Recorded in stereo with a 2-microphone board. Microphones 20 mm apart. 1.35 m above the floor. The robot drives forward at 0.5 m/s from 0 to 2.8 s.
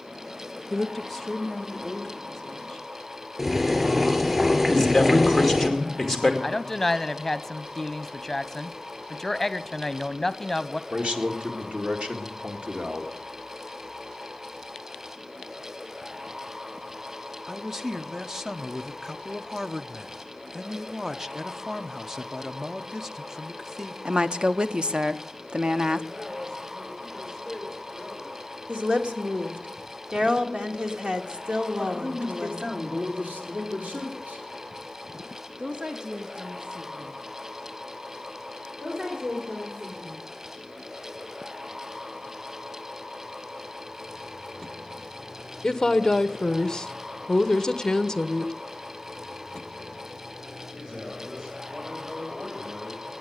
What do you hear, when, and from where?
0.7 s a woman speaking: centre (ahead or behind), 1.5 m
3.4 s boiling: 20° right (ahead or behind), 2.5 m
4.7 s a man speaking: 5° right (ahead or behind), 2.5 m
6.4 s a woman speaking: 10° left (ahead or behind), 0.7 m
10.9 s a man speaking: 60° right (ahead or behind), 1.8 m
17.5 s a man speaking: 15° right (ahead or behind), 0.6 m
24.1 s a woman speaking: 45° right (ahead or behind), 0.6 m
26.1 s a man speaking: 10° left (ahead or behind), 4.5 m
28.7 s a woman speaking: 60° right (ahead or behind), 1.5 m
31.8 s a man speaking: 75° right (ahead or behind), 4 m
35.6 s a woman speaking: 50° right (ahead or behind), 1.3 m
38.8 s a woman speaking: 65° right (ahead or behind), 4 m
45.6 s a woman speaking: 30° left (ahead or behind), 0.7 m
50.8 s a man speaking: 45° right (ahead or behind), 3.5 m